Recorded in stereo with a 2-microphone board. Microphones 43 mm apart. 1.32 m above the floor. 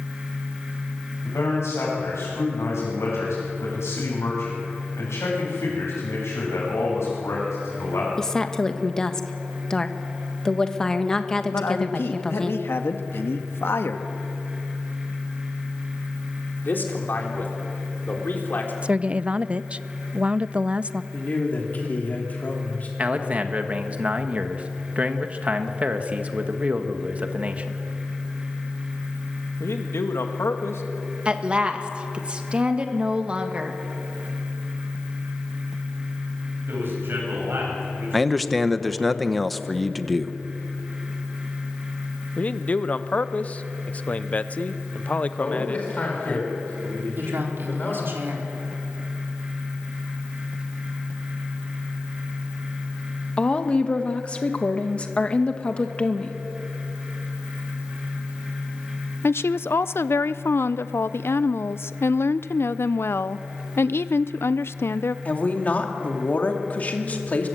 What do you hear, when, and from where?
1.2 s a man speaking: 90° left, 7.5 m
8.2 s a woman speaking: 15° left (ahead or behind), 1.4 m
11.5 s a man speaking: 60° left (ahead or behind), 1.6 m
16.6 s a man speaking: 45° left (ahead or behind), 4 m
18.8 s a woman speaking: 25° right (ahead or behind), 0.6 m
21.1 s a man speaking: 35° left (ahead or behind), 4 m
23.0 s a man speaking: 30° right (ahead or behind), 1.5 m
29.6 s a man speaking: 75° left (ahead or behind), 2 m
31.2 s a woman speaking: 25° right (ahead or behind), 1.8 m
36.7 s a man speaking: 55° right (ahead or behind), 10 m
38.1 s a man speaking: centre (ahead or behind), 1.0 m
42.4 s a man speaking: 30° left (ahead or behind), 0.8 m
45.4 s a man speaking: 35° left (ahead or behind), 4 m
47.2 s a woman speaking: 55° right (ahead or behind), 4 m
53.4 s a woman speaking: 25° left (ahead or behind), 1.5 m
59.2 s a woman speaking: 65° left (ahead or behind), 0.6 m
65.2 s a woman speaking: 35° left (ahead or behind), 2.5 m